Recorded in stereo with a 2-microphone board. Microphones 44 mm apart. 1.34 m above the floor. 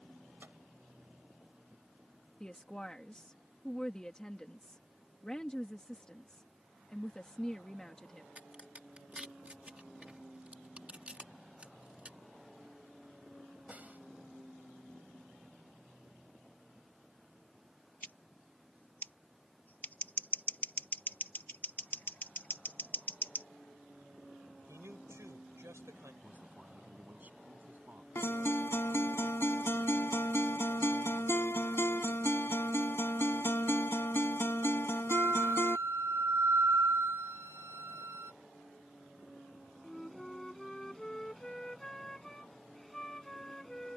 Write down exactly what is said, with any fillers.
The esquires, who were the attendants, ran to his assistance, and with a sneer remounted him.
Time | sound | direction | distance
0.4 | a microwave | 55° right (ahead or behind) | ?
2.4 | a woman speaking | 15° left (ahead or behind) | ?
8.3 | a crack | 25° right (ahead or behind) | ?
13.7 | a snare drum | 35° right (ahead or behind) | ?
18.0 | scissors | 45° left (ahead or behind) | ?
24.7 | a man speaking | 75° right (ahead or behind) | ?
26.2 | a man speaking | 40° right (ahead or behind) | ?
28.1 | a guitar | 65° left (ahead or behind) | ?
35.1 | a flute | 80° right | ?
39.8 | a flute | 15° left (ahead or behind) | ?